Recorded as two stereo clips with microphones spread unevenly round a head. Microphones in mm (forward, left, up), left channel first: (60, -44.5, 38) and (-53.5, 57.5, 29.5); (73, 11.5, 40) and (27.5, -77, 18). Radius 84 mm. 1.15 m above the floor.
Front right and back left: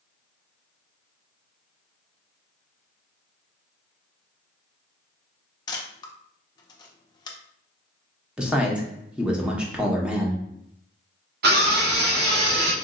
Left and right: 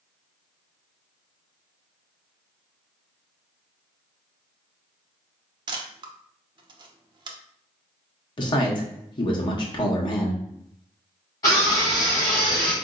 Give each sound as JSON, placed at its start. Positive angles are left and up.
{"t": 5.7, "sound": "a camera shutter", "azimuth_deg": -105, "distance_m": 0.6}
{"t": 8.4, "sound": "a man speaking", "azimuth_deg": 65, "distance_m": 0.8}
{"t": 11.4, "sound": "a scream", "azimuth_deg": 130, "distance_m": 1.1}